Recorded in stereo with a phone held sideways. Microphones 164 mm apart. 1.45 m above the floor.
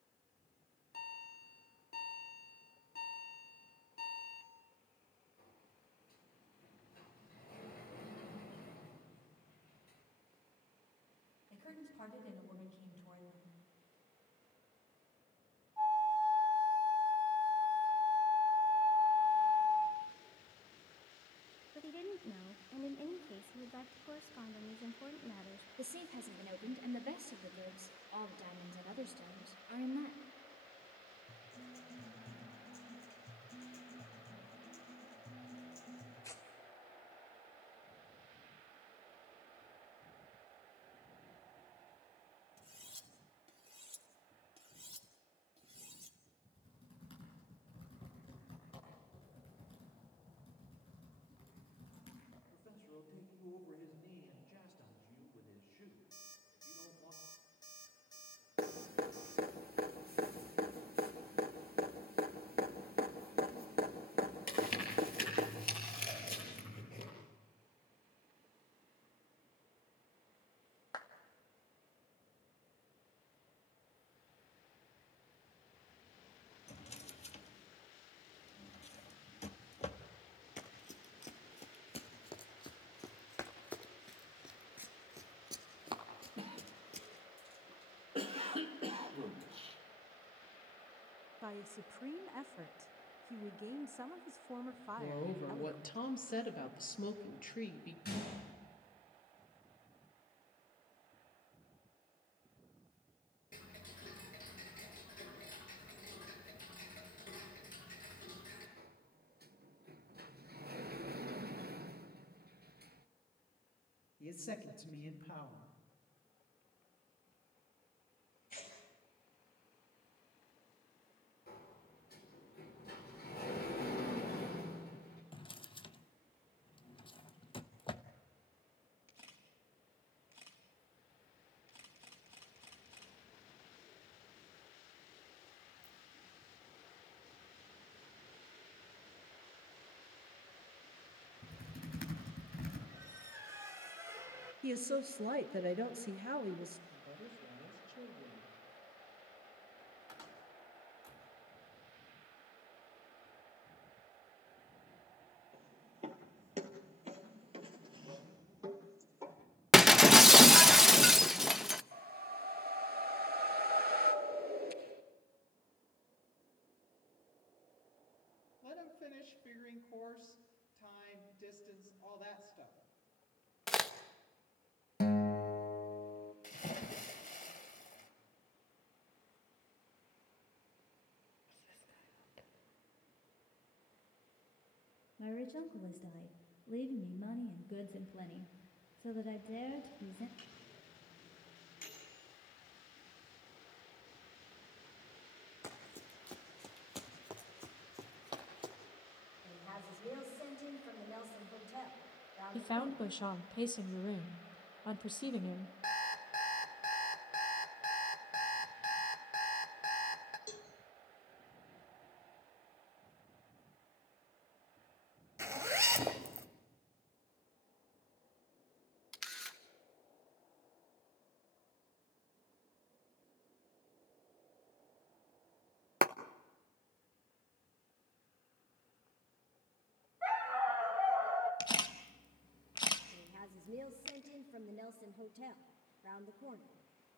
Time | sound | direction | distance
0.4 | a bell | 85° left | 3 m
5.4 | a sliding door | 70° left (ahead or behind) | 3.5 m
11.5 | a woman speaking | 50° left (ahead or behind) | 8.5 m
15.8 | a flute | 5° right (ahead or behind) | 6 m
21.8 | a woman speaking | 10° left (ahead or behind) | 1.2 m
25.8 | a woman speaking | 75° right (ahead or behind) | 2 m
31.3 | a guitar | 15° left (ahead or behind) | 5.5 m
36.2 | tearing paper | 20° left (ahead or behind) | 2.5 m
42.6 | cutlery clinking | 40° right (ahead or behind) | 2.5 m
46.5 | typing on a keyboard | 35° left (ahead or behind) | 8.5 m
52.5 | a man speaking | 80° left | 5 m
56.1 | an alarm clock | 25° left (ahead or behind) | 5 m
58.6 | dripping | 80° right | 2.5 m
64.5 | chewing | 65° left (ahead or behind) | 7.5 m
70.9 | a clap | 25° left (ahead or behind) | 2 m
76.7 | a drawer | 45° left (ahead or behind) | 1.2 m
80.6 | running footsteps | 55° left (ahead or behind) | 2.5 m
86.4 | a cough | 35° right (ahead or behind) | 2.5 m
91.4 | a woman speaking | 15° right (ahead or behind) | 0.9 m
95.0 | a woman speaking | 60° left (ahead or behind) | 2.5 m
98.0 | a gunshot | 85° left | 9.5 m
103.5 | ticking | 60° left (ahead or behind) | 6 m
108.8 | a sliding door | 85° right | 0.9 m
114.2 | a man speaking | 65° left (ahead or behind) | 3.5 m
118.5 | tearing paper | 65° left (ahead or behind) | 8.5 m
121.5 | a sliding door | 85° left | 5 m
125.3 | a drawer | 30° left (ahead or behind) | 0.9 m
129.1 | a camera shutter | 15° right (ahead or behind) | 4 m
135.8 | a ringtone | 75° left (ahead or behind) | 9 m
141.4 | typing on a keyboard | 70° left (ahead or behind) | 3 m
142.9 | a squeak | 15° right (ahead or behind) | 1.6 m
144.6 | a woman speaking | 75° right (ahead or behind) | 1.3 m
146.9 | a woman speaking | 60° right (ahead or behind) | 3 m
150.1 | a cupboard door | 20° right (ahead or behind) | 4 m
155.5 | footsteps | 40° right (ahead or behind) | 2.5 m
159.7 | breaking glass | centre (ahead or behind) | 0.7 m
161.9 | a whoosh | 75° right (ahead or behind) | 2 m
168.6 | a woman speaking | 60° left (ahead or behind) | 3 m
173.7 | a crack | 5° left (ahead or behind) | 1.3 m
175.0 | a guitar | 75° left (ahead or behind) | 1.7 m
176.4 | a splash | 55° left (ahead or behind) | 1.9 m
181.5 | whispering | 50° left (ahead or behind) | 4 m
185.2 | a woman speaking | 55° left (ahead or behind) | 1.9 m
190.4 | a microwave | 65° left (ahead or behind) | 9.5 m
195.6 | running footsteps | 15° left (ahead or behind) | 3.5 m
199.4 | a woman speaking | 15° left (ahead or behind) | 8 m
202.5 | a woman speaking | 30° left (ahead or behind) | 1.3 m
205.8 | an alarm clock | 60° left (ahead or behind) | 1.9 m
210.5 | a cowbell | 55° left (ahead or behind) | 1.6 m
215.4 | a zipper | 15° right (ahead or behind) | 1.7 m
219.1 | a camera shutter | 5° left (ahead or behind) | 2 m
226.0 | a clap | 70° right (ahead or behind) | 0.9 m
230.2 | a dog barking | 10° right (ahead or behind) | 3 m
231.6 | a camera shutter | 30° left (ahead or behind) | 1.4 m
233.1 | a woman speaking | 65° right (ahead or behind) | 3 m